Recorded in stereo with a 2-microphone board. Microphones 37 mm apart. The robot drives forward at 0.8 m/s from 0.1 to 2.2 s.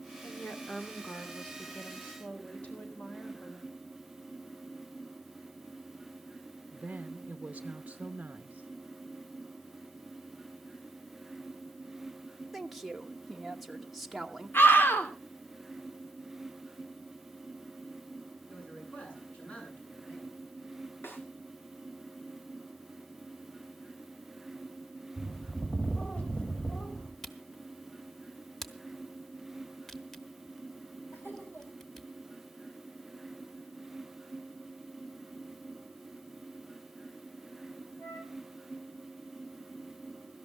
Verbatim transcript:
And yet Ermengarde was beginning slowly to admire her. Then it was not so nice. Thank you, he answered, scowling. Ah! Going to request your mother.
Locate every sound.
0.2 s a woman speaking: 50° left (ahead or behind), 2.5 m; by 3.7 s 30° left (ahead or behind), 3.5 m
6.7 s a woman speaking: 40° right (ahead or behind), 0.7 m
12.5 s a woman speaking: 5° right (ahead or behind), 1.1 m
14.5 s a scream: 75° left (ahead or behind), 2 m
18.5 s a man speaking: 35° left (ahead or behind), 8.5 m
21.0 s a snare drum: 90° left, 6 m
25.2 s a bird: 30° left (ahead or behind), 2.5 m
27.2 s a camera shutter: 10° left (ahead or behind), 1.2 m
31.1 s laughter: 70° left (ahead or behind), 6 m
38.0 s a flute: 65° left (ahead or behind), 7.5 m